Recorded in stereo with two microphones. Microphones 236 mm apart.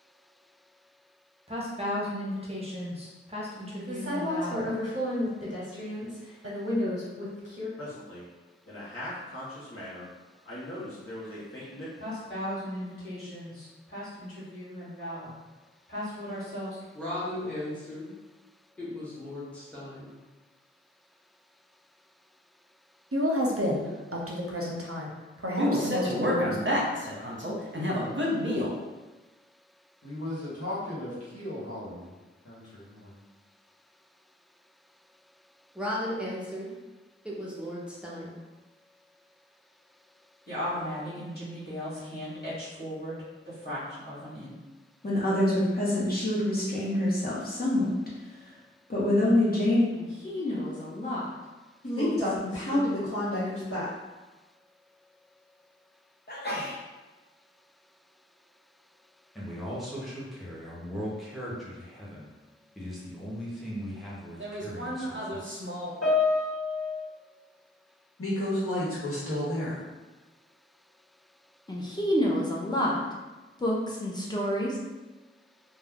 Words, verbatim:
Past bows and invitations, past The interview and sidewalks were bow. overflowing with pedestrians, and the windows with cure. Presently, in a half conscious manner, I noticed there was a faint nip. Past bows and invitations, past interview and vow, past what ourselves. Robin answered. It was Lord Steyne. Buell has been, up to the present time, perhaps. We will set to work on that, said Hansel, and have a good meal. We was a talking of keel hauling, answered one. Robin answered. It was Lord Steyne. The automatic in Jimmie Dale's hand edged forward the fraction of an inch. When others were present, she would restrain herself somewhat, but with only Jane. He knows a lot. He leaped up and pounded the Klondiker's back. And we also shall carry our moral character to heaven. It is the only thing we have worth carrying. There is one other small. Miko's lights were still there. And he knows a lot. Books and stories.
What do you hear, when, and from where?
1.5 s a woman speaking: 25° right (ahead or behind), 0.6 m
3.9 s a woman speaking: 55° right (ahead or behind), 0.7 m
7.8 s a man speaking: 65° left (ahead or behind), 0.7 m
12.0 s a woman speaking: 45° left (ahead or behind), 1.4 m
16.9 s a woman speaking: 5° left (ahead or behind), 0.9 m
23.1 s a woman speaking: 70° right (ahead or behind), 0.6 m
25.6 s a man speaking: 55° right (ahead or behind), 0.6 m
30.0 s a man speaking: 85° left, 1.1 m
35.8 s a woman speaking: 5° right (ahead or behind), 0.6 m
40.5 s a woman speaking: 40° left (ahead or behind), 1.4 m
45.0 s a woman speaking: 40° left (ahead or behind), 0.8 m
49.9 s a woman speaking: 50° left (ahead or behind), 1.3 m
51.8 s a woman speaking: 65° left (ahead or behind), 0.8 m
56.3 s a sneeze: 45° left (ahead or behind), 0.5 m
59.4 s a man speaking: centre (ahead or behind), 0.6 m
64.4 s a man speaking: 55° right (ahead or behind), 0.7 m
66.0 s a piano: 85° left, 1.0 m
68.2 s a woman speaking: 65° left (ahead or behind), 1.1 m
71.7 s a woman speaking: 15° left (ahead or behind), 0.5 m